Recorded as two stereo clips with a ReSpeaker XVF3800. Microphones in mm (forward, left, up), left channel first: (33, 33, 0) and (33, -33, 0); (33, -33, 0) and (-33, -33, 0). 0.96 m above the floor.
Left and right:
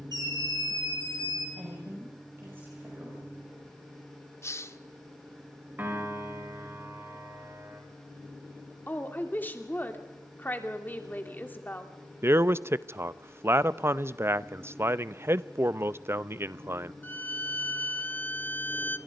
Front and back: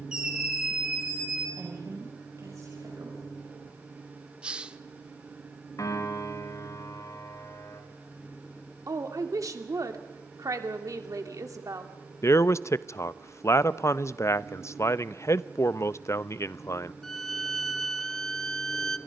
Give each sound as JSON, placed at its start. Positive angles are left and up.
{"t": 0.1, "sound": "a scream", "azimuth_deg": -100, "distance_m": 5.0}
{"t": 1.6, "sound": "a woman speaking", "azimuth_deg": -150, "distance_m": 5.0}
{"t": 4.4, "sound": "a hiss", "azimuth_deg": 110, "distance_m": 0.7}
{"t": 5.8, "sound": "a piano", "azimuth_deg": -30, "distance_m": 4.0}
{"t": 8.9, "sound": "a woman speaking", "azimuth_deg": 150, "distance_m": 2.5}
{"t": 12.2, "sound": "a man speaking", "azimuth_deg": -40, "distance_m": 0.6}
{"t": 17.0, "sound": "a violin", "azimuth_deg": 70, "distance_m": 0.8}